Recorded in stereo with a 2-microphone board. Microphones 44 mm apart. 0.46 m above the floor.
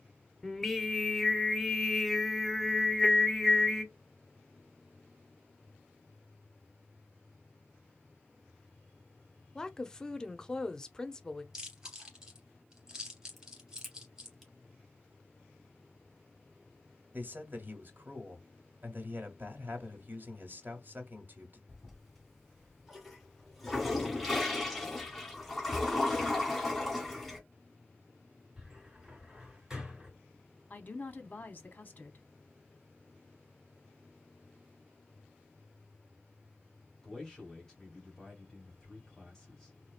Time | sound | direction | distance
0.4 | singing | 5° left (ahead or behind) | 0.8 m
9.6 | a woman speaking | 15° left (ahead or behind) | 0.7 m
11.5 | chewing | 15° right (ahead or behind) | 3.5 m
13.4 | a crack | 5° left (ahead or behind) | 2.5 m
17.1 | a man speaking | 50° right (ahead or behind) | 1.7 m
21.7 | a toilet flushing | 5° left (ahead or behind) | 1.9 m
28.6 | a cupboard door | 10° right (ahead or behind) | 3.5 m
30.7 | a woman speaking | 35° left (ahead or behind) | 0.9 m
37.0 | a man speaking | 10° left (ahead or behind) | 2.5 m